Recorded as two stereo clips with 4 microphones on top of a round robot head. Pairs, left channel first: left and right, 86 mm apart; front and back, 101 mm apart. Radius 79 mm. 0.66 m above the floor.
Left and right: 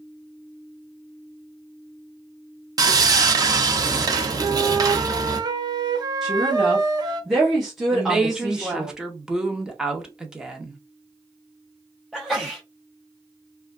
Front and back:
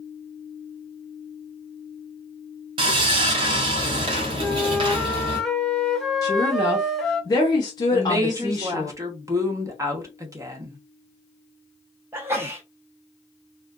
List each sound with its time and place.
2.8 s sawing: 135° right, 0.6 m
4.4 s a flute: 85° right, 0.5 m
6.2 s a woman speaking: 5° right, 0.9 m
7.9 s a woman speaking: 165° right, 0.9 m
12.1 s a sneeze: 170° right, 0.7 m